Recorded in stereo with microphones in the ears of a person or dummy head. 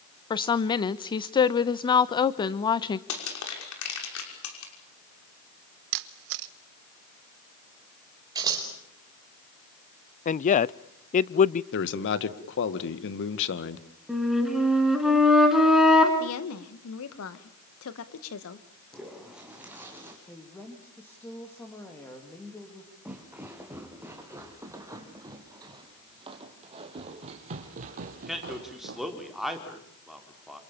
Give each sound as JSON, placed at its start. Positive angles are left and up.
{"t": 0.3, "sound": "a woman speaking", "side_deg": 20, "distance_m": 1.0}
{"t": 3.1, "sound": "crushing", "side_deg": 70, "distance_m": 6.0}
{"t": 5.9, "sound": "a camera shutter", "side_deg": -60, "distance_m": 1.0}
{"t": 8.3, "sound": "scissors", "side_deg": -20, "distance_m": 5.0}
{"t": 10.2, "sound": "a man speaking", "side_deg": 35, "distance_m": 0.6}
{"t": 11.7, "sound": "a man speaking", "side_deg": 70, "distance_m": 1.8}
{"t": 14.1, "sound": "a flute", "side_deg": 0, "distance_m": 3.0}
{"t": 16.2, "sound": "a woman speaking", "side_deg": 85, "distance_m": 2.0}
{"t": 18.9, "sound": "footsteps", "side_deg": 5, "distance_m": 5.0}
{"t": 20.3, "sound": "a woman speaking", "side_deg": 5, "distance_m": 3.0}
{"t": 23.1, "sound": "footsteps", "side_deg": -5, "distance_m": 4.5}
{"t": 28.3, "sound": "a man speaking", "side_deg": 0, "distance_m": 4.0}